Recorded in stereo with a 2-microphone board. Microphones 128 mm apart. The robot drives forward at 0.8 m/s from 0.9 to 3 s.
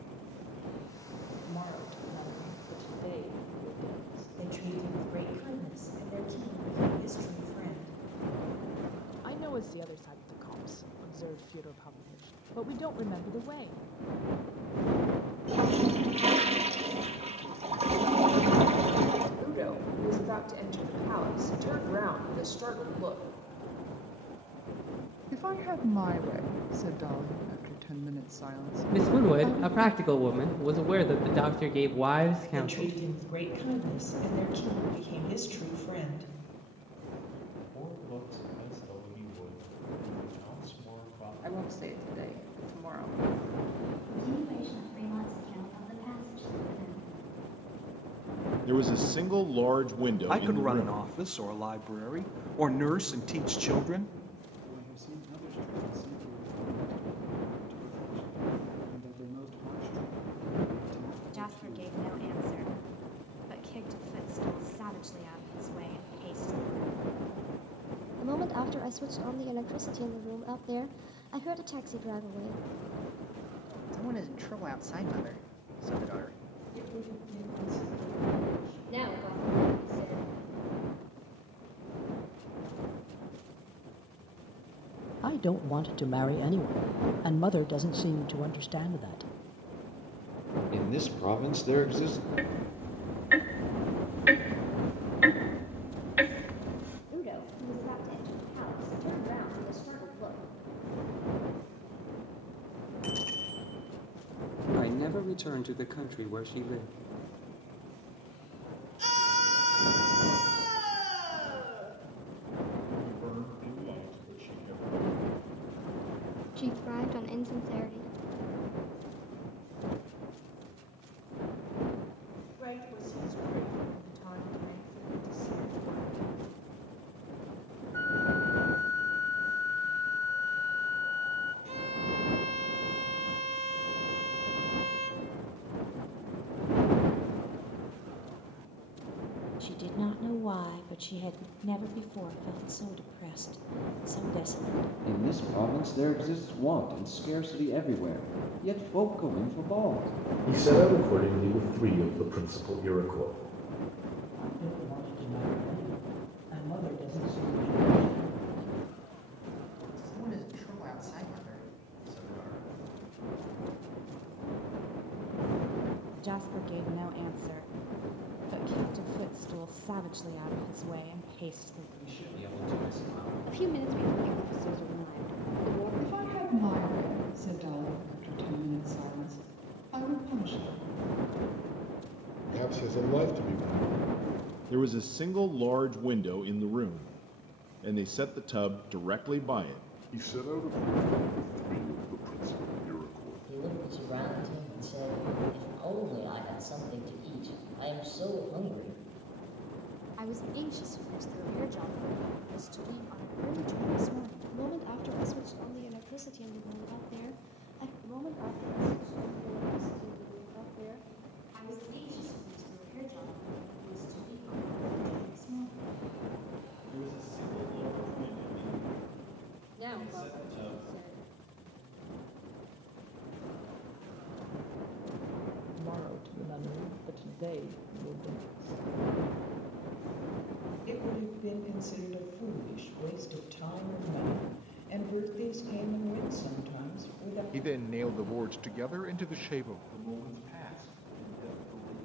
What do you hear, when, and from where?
1.5 s a woman speaking: 75° left (ahead or behind), 2 m; by 4.3 s 55° left (ahead or behind), 2.5 m
4.4 s a woman speaking: 25° right (ahead or behind), 4.5 m
9.2 s a woman speaking: 35° left (ahead or behind), 0.6 m
15.5 s a toilet flushing: 55° right (ahead or behind), 0.9 m
19.4 s a woman speaking: 30° right (ahead or behind), 3 m
25.3 s a woman speaking: 25° right (ahead or behind), 0.8 m
28.9 s a man speaking: 5° right (ahead or behind), 1.0 m
32.5 s a woman speaking: 65° left (ahead or behind), 3.5 m
37.7 s a man speaking: 60° left (ahead or behind), 4.5 m
41.4 s a woman speaking: 25° right (ahead or behind), 2.5 m
44.1 s a woman speaking: 15° left (ahead or behind), 8 m
48.7 s a man speaking: 40° right (ahead or behind), 0.7 m
50.3 s a man speaking: 5° right (ahead or behind), 1.2 m
54.7 s a man speaking: 60° right (ahead or behind), 1.5 m
61.3 s a woman speaking: 5° right (ahead or behind), 1.4 m
68.2 s a woman speaking: 35° right (ahead or behind), 0.8 m
73.9 s a man speaking: 5° right (ahead or behind), 1.0 m
76.7 s a woman speaking: 30° left (ahead or behind), 8 m
78.9 s a woman speaking: 55° right (ahead or behind), 4 m
85.2 s a man speaking: 40° left (ahead or behind), 0.5 m
90.7 s a man speaking: 75° left (ahead or behind), 1.6 m
92.4 s ticking: 15° right (ahead or behind), 1.2 m
97.1 s a woman speaking: 65° left (ahead or behind), 1.7 m
103.0 s a bicycle bell: 10° left (ahead or behind), 6.5 m
104.8 s a man speaking: 35° left (ahead or behind), 1.4 m
109.0 s a scream: 75° right (ahead or behind), 3.5 m
113.0 s a man speaking: 80° right, 4.5 m
116.6 s a woman speaking: 5° left (ahead or behind), 1.1 m
122.6 s a woman speaking: 35° left (ahead or behind), 4.5 m
127.9 s a flute: 20° left (ahead or behind), 1.6 m
131.7 s a violin: 65° right (ahead or behind), 3 m
139.6 s a woman speaking: 45° left (ahead or behind), 1.3 m
145.1 s a man speaking: 55° left (ahead or behind), 1.5 m
150.5 s a man speaking: 20° right (ahead or behind), 2.5 m
154.4 s a man speaking: 40° left (ahead or behind), 5.5 m
160.0 s a man speaking: centre (ahead or behind), 6.5 m
166.2 s a woman speaking: 40° right (ahead or behind), 0.6 m
172.0 s a man speaking: 45° left (ahead or behind), 9 m
173.5 s a woman speaking: 75° left (ahead or behind), 1.9 m
176.0 s a woman speaking: 65° right (ahead or behind), 7 m
182.5 s a man speaking: 75° left (ahead or behind), 2.5 m
184.7 s a man speaking: 40° right (ahead or behind), 0.6 m
190.1 s a man speaking: 20° left (ahead or behind), 2.0 m
193.5 s a man speaking: 50° right (ahead or behind), 4.5 m
200.2 s a woman speaking: 30° right (ahead or behind), 1.6 m
204.5 s a woman speaking: 65° left (ahead or behind), 1.6 m
208.0 s a woman speaking: 20° right (ahead or behind), 1.9 m
211.5 s a woman speaking: 25° right (ahead or behind), 8.5 m
216.9 s a man speaking: 80° right, 5.5 m
219.8 s a woman speaking: 35° right (ahead or behind), 2.5 m
225.8 s a woman speaking: 55° right (ahead or behind), 1.0 m
230.9 s a woman speaking: 85° left, 4 m
237.5 s a man speaking: 10° right (ahead or behind), 0.5 m
239.9 s a man speaking: 20° right (ahead or behind), 5 m